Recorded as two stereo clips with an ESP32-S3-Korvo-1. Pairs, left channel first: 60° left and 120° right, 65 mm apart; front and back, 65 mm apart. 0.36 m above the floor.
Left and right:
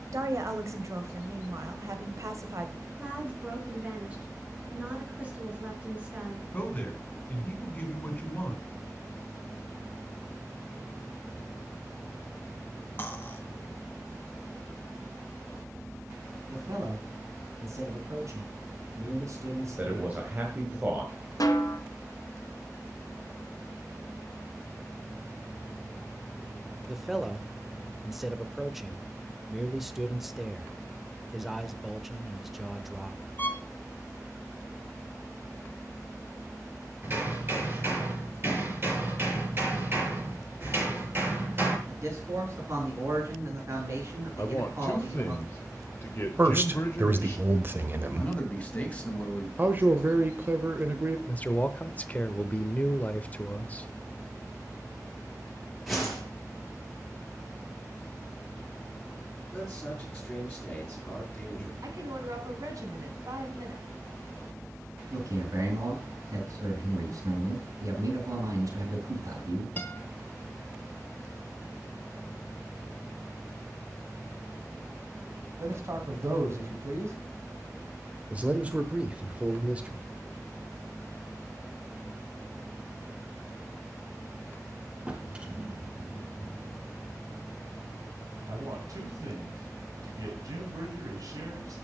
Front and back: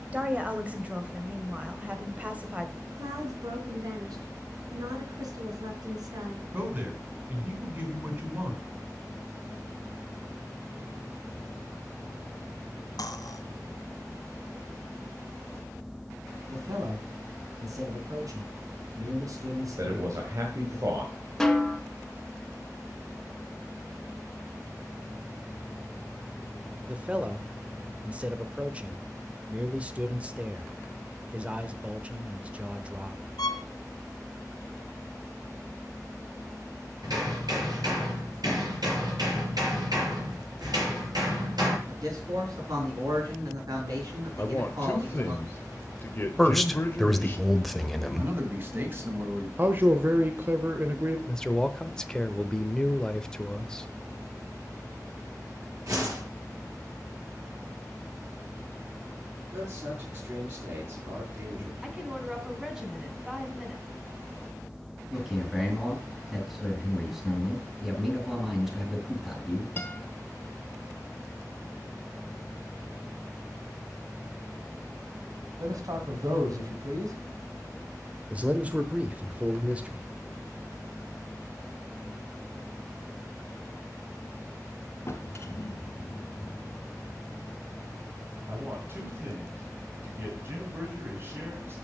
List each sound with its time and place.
0.1 s a woman speaking: 120° right, 1.7 m
2.9 s a woman speaking: 170° left, 4 m
6.5 s a man speaking: 120° left, 3.5 m
13.0 s cutlery clinking: 5° left, 1.3 m
16.5 s a man speaking: 155° right, 3.5 m
19.8 s a man speaking: straight behind, 2 m
21.4 s a snare drum: 80° left, 1.4 m
26.9 s a man speaking: 155° left, 0.9 m
33.4 s a violin: straight ahead, 0.8 m
37.0 s hammering: 175° right, 7 m
41.9 s a man speaking: 160° right, 5 m
44.4 s a man speaking: 35° left, 1.0 m
46.4 s a man speaking: 90° right, 1.2 m
48.2 s a man speaking: 125° left, 2.5 m
49.6 s a man speaking: 150° right, 1.0 m
51.3 s a man speaking: 65° left, 0.8 m
55.9 s a whoosh: 150° left, 5 m
59.5 s a man speaking: 140° left, 6 m
61.8 s a woman speaking: 100° right, 3 m
65.1 s a man speaking: 90° right, 5 m
69.8 s a guitar: 20° left, 1.7 m
75.6 s a man speaking: 160° right, 2.5 m
78.3 s a man speaking: 150° right, 1.1 m
85.1 s a drawer: 50° right, 2 m
88.5 s a man speaking: 130° right, 3.5 m